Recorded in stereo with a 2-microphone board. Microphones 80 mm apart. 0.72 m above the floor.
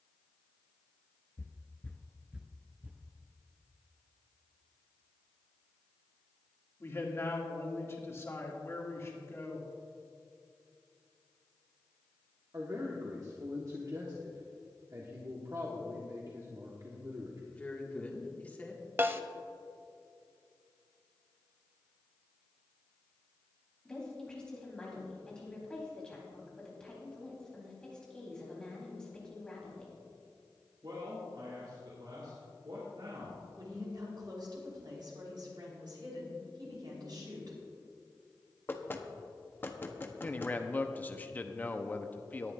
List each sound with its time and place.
1.4 s footsteps: 30° left (ahead or behind), 0.9 m; by 3.0 s 20° right (ahead or behind), 1.1 m
6.8 s a man speaking: 35° left (ahead or behind), 2.0 m
12.5 s a man speaking: 45° right (ahead or behind), 1.3 m
17.5 s a woman speaking: 20° left (ahead or behind), 1.7 m
19.0 s a snare drum: 30° right (ahead or behind), 0.6 m
23.9 s a woman speaking: 10° left (ahead or behind), 4 m
30.8 s a man speaking: 70° right (ahead or behind), 3 m
33.6 s a woman speaking: 65° right (ahead or behind), 5 m
38.7 s knocking: 25° left (ahead or behind), 0.9 m
40.2 s a man speaking: 20° left (ahead or behind), 0.8 m